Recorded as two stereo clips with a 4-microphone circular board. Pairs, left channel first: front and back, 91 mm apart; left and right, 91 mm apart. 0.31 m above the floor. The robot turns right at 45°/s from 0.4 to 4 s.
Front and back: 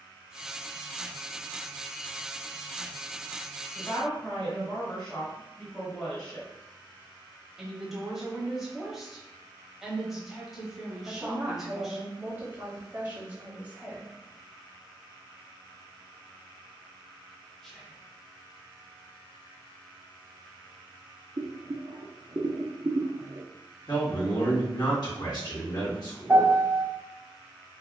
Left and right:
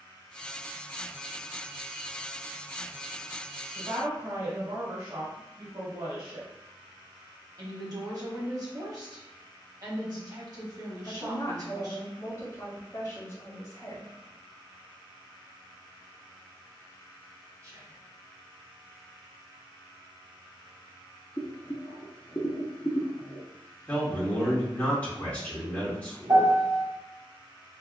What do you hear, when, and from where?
3.8 s a woman speaking: 80° right, 1.4 m; by 6.5 s 65° right, 1.4 m
7.6 s a woman speaking: 95° right, 1.2 m
11.1 s a woman speaking: 120° left, 1.3 m
17.6 s whispering: 85° right, 1.0 m
21.4 s boiling: 140° left, 0.9 m
23.9 s a man speaking: 20° left, 1.9 m
26.3 s a piano: 120° right, 1.6 m